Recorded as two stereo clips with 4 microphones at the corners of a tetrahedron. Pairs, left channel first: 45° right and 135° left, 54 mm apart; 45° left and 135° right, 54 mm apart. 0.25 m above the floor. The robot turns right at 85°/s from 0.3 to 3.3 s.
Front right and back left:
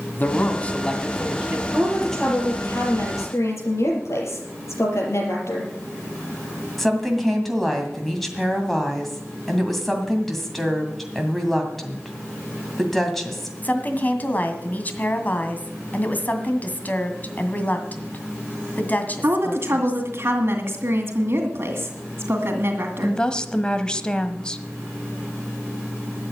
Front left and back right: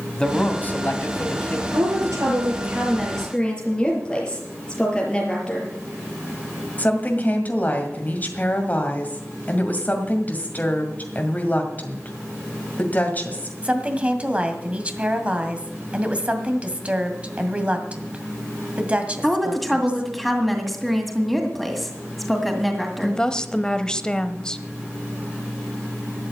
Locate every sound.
0.2 s a man speaking: 20° right, 1.9 m; by 1.6 s 90° left, 1.9 m
1.7 s a woman speaking: 160° right, 5.5 m; by 5.7 s 30° right, 5.5 m
6.8 s a woman speaking: 35° left, 1.9 m
13.6 s a woman speaking: 80° right, 1.9 m
19.2 s a woman speaking: 130° left, 2 m
23.0 s a woman speaking: 5° right, 1.0 m